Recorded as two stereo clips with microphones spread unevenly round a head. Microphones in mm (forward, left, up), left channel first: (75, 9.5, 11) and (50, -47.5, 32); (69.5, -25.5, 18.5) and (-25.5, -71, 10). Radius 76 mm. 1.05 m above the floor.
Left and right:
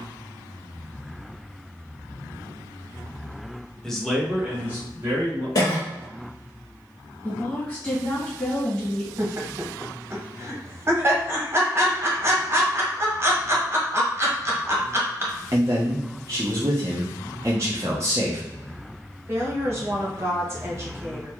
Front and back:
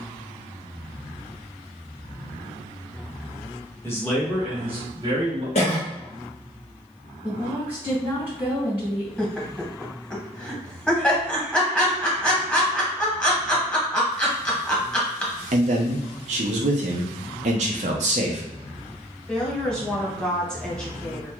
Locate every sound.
3.8 s a man speaking: 65° left, 0.7 m; by 5.5 s 175° right, 1.0 m
5.5 s a cough: 70° left, 0.5 m
7.2 s a woman speaking: 130° left, 1.3 m
9.2 s laughter: 55° right, 1.2 m
15.5 s a man speaking: 175° left, 0.5 m
19.3 s a woman speaking: 60° right, 1.2 m